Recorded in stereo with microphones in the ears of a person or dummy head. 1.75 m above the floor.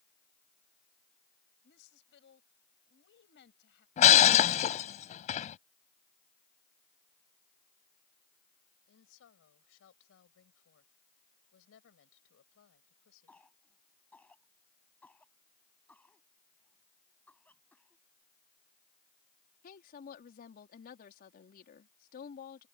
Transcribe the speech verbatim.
Missus Biddle, we meant to have... In sorrow shalt thou bring forth was never meant to apply to pussy. Hank somewhat resembled another Southern leader, Stonewall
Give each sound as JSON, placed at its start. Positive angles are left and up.
{"t": 1.6, "sound": "a woman speaking", "side_deg": 70}
{"t": 4.0, "sound": "breaking glass", "side_deg": 45}
{"t": 8.9, "sound": "a woman speaking", "side_deg": 80}
{"t": 13.3, "sound": "a cough", "side_deg": 15}
{"t": 19.6, "sound": "a woman speaking", "side_deg": 55}